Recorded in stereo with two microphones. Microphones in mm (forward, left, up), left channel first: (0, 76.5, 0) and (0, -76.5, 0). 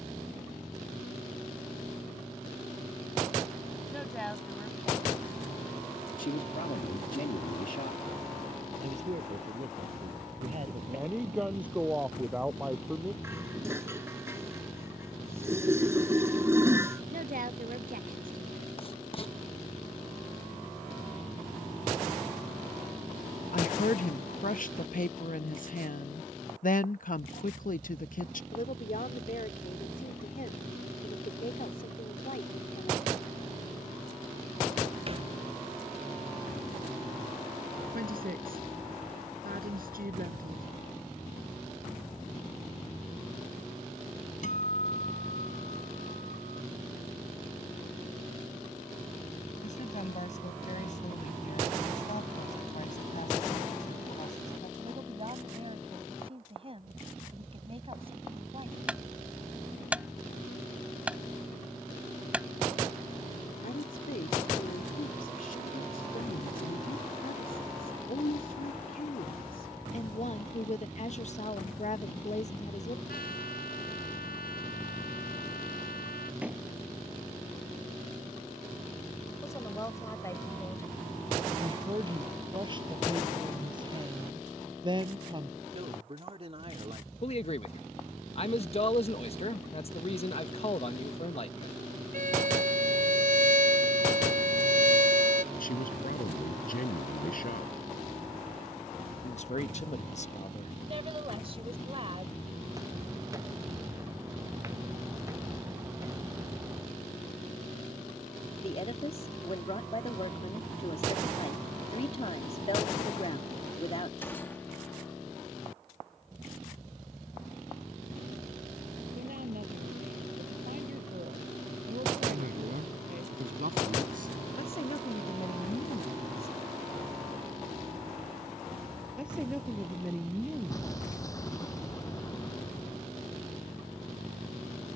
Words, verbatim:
No doubt there were people. She was probably genuinely shocked. I was here for her to look at. We had it. Any guns go off without my permission? No doubt there were objections. I heard him crush the paper in his hand, then come quickly to the kitchen. A little beyond the barricade, it seemed to him that he could make out something white in front of him. twenty-six. Bread and stewed lentils. Mister Dunbar spoke very slowly here, and he stopped once or twice to pass his handkerchief across his lips. A little beyond the barricade, it seemed to him that he could make out something white. At its base, there were heaps of shattered stones and deep crevices, almost like caves. And one who, with an azure solemn gravity, blazoned at his little... was on the well-flat baking board. I heard him crush the paper in his hand, then come... No, Bernard and I are like... Fully agree with you. I'm as dull as an oyster. That's the reason I've called on you for enlightenment. She was probably genuinely shocked. He was very timid of his father. Nevertheless, she was glad. The edifice, when brought by the workmen to a certain height, three times fell to the ground without... So now nothing remains but to find your girl. And we'll try I know you are. Okay? With these rough boots. Let's say nothing of the many millions. Let's say nothing of the many millions.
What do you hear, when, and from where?
3.9 s a woman speaking: centre (ahead or behind); by 5.7 s 15° left (ahead or behind)
6.1 s a man speaking: 65° left (ahead or behind)
8.8 s a man speaking: 50° right (ahead or behind)
10.7 s a man speaking: 10° right (ahead or behind)
13.2 s dishes clattering: 15° right (ahead or behind)
17.1 s a woman speaking: 70° right (ahead or behind)
18.8 s writing: 40° left (ahead or behind)
23.5 s a woman speaking: 65° left (ahead or behind)
28.5 s a woman speaking: 65° left (ahead or behind)
35.1 s a thud: 40° right (ahead or behind)
37.9 s a woman speaking: 75° right (ahead or behind)
44.4 s a guitar: 60° left (ahead or behind)
49.6 s a woman speaking: 55° left (ahead or behind)
54.8 s a woman speaking: 40° right (ahead or behind)
58.9 s a clunk: 10° right (ahead or behind)
63.6 s a woman speaking: 65° left (ahead or behind)
69.9 s a woman speaking: 50° left (ahead or behind)
73.1 s a trumpet: 85° left
76.4 s a door slam: 10° right (ahead or behind)
79.4 s a woman speaking: 20° left (ahead or behind)
81.6 s a woman speaking: 30° right (ahead or behind)
85.7 s a man speaking: 40° right (ahead or behind)
87.2 s a man speaking: 45° left (ahead or behind)
92.1 s a violin: 65° right (ahead or behind)
95.5 s a man speaking: 70° left (ahead or behind)
99.2 s a man speaking: 50° left (ahead or behind)
100.8 s a woman speaking: 40° right (ahead or behind)
102.6 s footsteps: 25° right (ahead or behind); by 107.0 s 20° right (ahead or behind)
108.6 s a woman speaking: 40° left (ahead or behind)
114.2 s a gunshot: 15° left (ahead or behind)
119.2 s a woman speaking: 75° right (ahead or behind)
122.3 s a woman speaking: 65° right (ahead or behind)
124.6 s a woman speaking: 40° left (ahead or behind)
129.2 s a woman speaking: 5° right (ahead or behind)
130.7 s an explosion: 20° left (ahead or behind)